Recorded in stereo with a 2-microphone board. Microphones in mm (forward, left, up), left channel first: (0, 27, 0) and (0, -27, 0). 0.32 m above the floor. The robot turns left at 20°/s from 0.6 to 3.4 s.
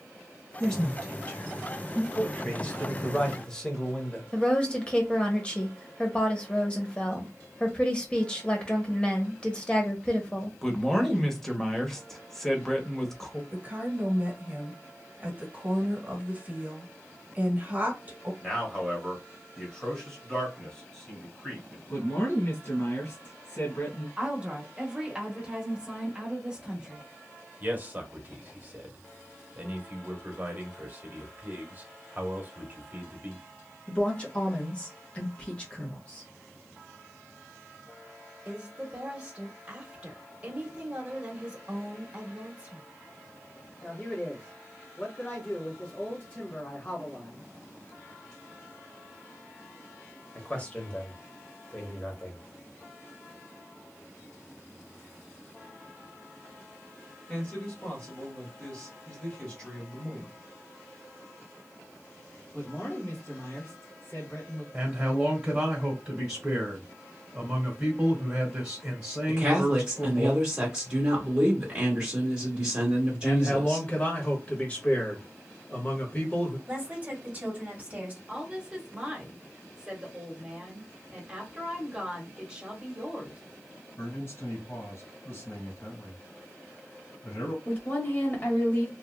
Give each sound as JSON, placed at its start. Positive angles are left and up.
{"t": 0.6, "sound": "a woman speaking", "side_deg": 10, "distance_m": 2.0}
{"t": 2.1, "sound": "a man speaking", "side_deg": 30, "distance_m": 1.1}
{"t": 4.3, "sound": "a woman speaking", "side_deg": 20, "distance_m": 1.0}
{"t": 10.6, "sound": "a man speaking", "side_deg": 5, "distance_m": 0.9}
{"t": 13.5, "sound": "a woman speaking", "side_deg": -30, "distance_m": 1.3}
{"t": 18.4, "sound": "a man speaking", "side_deg": 10, "distance_m": 1.5}
{"t": 21.9, "sound": "a man speaking", "side_deg": 35, "distance_m": 1.7}
{"t": 24.2, "sound": "a woman speaking", "side_deg": -15, "distance_m": 1.0}
{"t": 27.6, "sound": "a man speaking", "side_deg": -30, "distance_m": 1.1}
{"t": 33.9, "sound": "a woman speaking", "side_deg": 20, "distance_m": 1.1}
{"t": 38.5, "sound": "a woman speaking", "side_deg": -25, "distance_m": 1.0}
{"t": 43.8, "sound": "a man speaking", "side_deg": 20, "distance_m": 1.1}
{"t": 50.4, "sound": "a man speaking", "side_deg": 20, "distance_m": 1.0}
{"t": 57.3, "sound": "a man speaking", "side_deg": 25, "distance_m": 1.5}
{"t": 62.5, "sound": "a man speaking", "side_deg": 35, "distance_m": 1.7}
{"t": 64.7, "sound": "a man speaking", "side_deg": -10, "distance_m": 1.4}
{"t": 69.3, "sound": "a woman speaking", "side_deg": -15, "distance_m": 1.2}
{"t": 73.2, "sound": "a man speaking", "side_deg": 25, "distance_m": 1.2}
{"t": 76.7, "sound": "a woman speaking", "side_deg": -25, "distance_m": 1.6}
{"t": 78.3, "sound": "a woman speaking", "side_deg": -20, "distance_m": 1.3}
{"t": 84.0, "sound": "a man speaking", "side_deg": 50, "distance_m": 2.5}
{"t": 87.7, "sound": "a woman speaking", "side_deg": 30, "distance_m": 1.4}